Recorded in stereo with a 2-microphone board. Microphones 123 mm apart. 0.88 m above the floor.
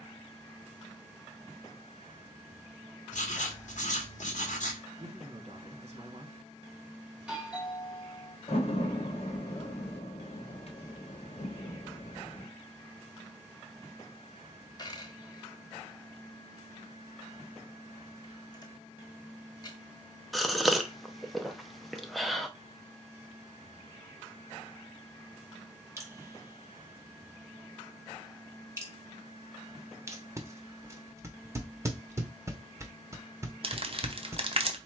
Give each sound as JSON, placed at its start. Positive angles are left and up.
{"t": 3.1, "sound": "writing", "side_deg": 80, "distance_m": 1.0}
{"t": 5.0, "sound": "a man speaking", "side_deg": -50, "distance_m": 1.4}
{"t": 7.2, "sound": "a doorbell", "side_deg": -10, "distance_m": 1.7}
{"t": 8.5, "sound": "a door slam", "side_deg": 50, "distance_m": 1.0}
{"t": 14.8, "sound": "a dropped coin", "side_deg": 35, "distance_m": 0.9}
{"t": 20.3, "sound": "a gasp", "side_deg": 0, "distance_m": 0.5}
{"t": 26.0, "sound": "dripping", "side_deg": -20, "distance_m": 1.3}
{"t": 30.1, "sound": "tape being pulled", "side_deg": -20, "distance_m": 0.8}
{"t": 33.6, "sound": "crumpling", "side_deg": -45, "distance_m": 0.7}